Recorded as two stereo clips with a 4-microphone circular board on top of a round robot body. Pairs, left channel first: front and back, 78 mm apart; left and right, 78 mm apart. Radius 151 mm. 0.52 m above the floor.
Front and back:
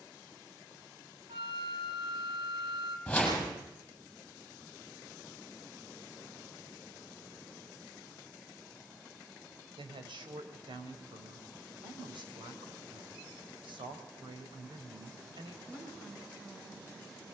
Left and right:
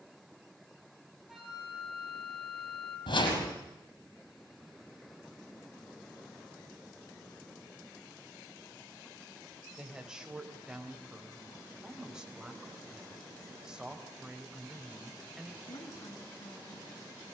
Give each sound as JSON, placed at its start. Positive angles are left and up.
{"t": 1.3, "sound": "a flute", "azimuth_deg": 180, "distance_m": 5.5}
{"t": 3.1, "sound": "a whoosh", "azimuth_deg": 80, "distance_m": 6.5}
{"t": 9.8, "sound": "a woman speaking", "azimuth_deg": -175, "distance_m": 3.5}
{"t": 15.7, "sound": "a woman speaking", "azimuth_deg": 110, "distance_m": 6.5}